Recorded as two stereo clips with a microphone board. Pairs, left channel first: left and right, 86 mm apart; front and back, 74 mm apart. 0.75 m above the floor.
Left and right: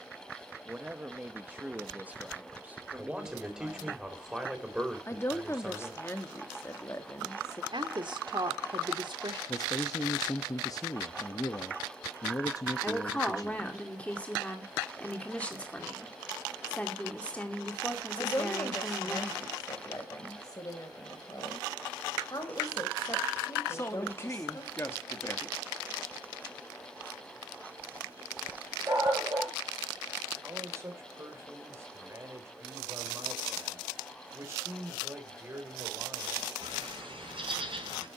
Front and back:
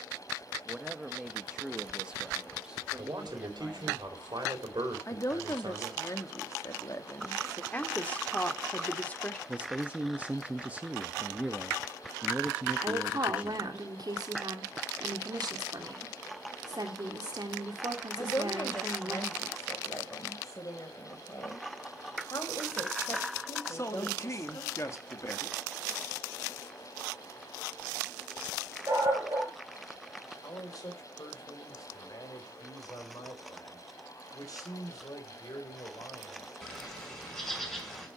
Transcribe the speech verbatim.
Whatever may be true of this for others. For I want him to teach me how to fly like a bird. I don't understand you, said Levin. At this talk had the discretion. Let's basically send him to Syria from Nero in order to make I will call around in case you have any commissions for me, said he, standing before Princess Mary and turning around. Said Levin, sitting in the hotel. How is it such people Solid team, gasped the baby. How are such persons manage these on my plan, which seems like bearding the lion?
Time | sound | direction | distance
0.7 | a man speaking | 120° right | 1.0 m
3.0 | a man speaking | 175° right | 3.5 m
5.1 | a woman speaking | 35° left | 1.4 m
7.7 | a woman speaking | 70° right | 1.6 m
9.5 | a man speaking | 115° left | 0.6 m
12.8 | a woman speaking | 160° left | 2 m
18.2 | a woman speaking | 45° left | 4 m
23.7 | a man speaking | 35° left | 1.7 m
28.9 | a dog barking | 140° right | 4.5 m
30.4 | a man speaking | 35° right | 3 m
36.6 | a bird | 85° right | 6 m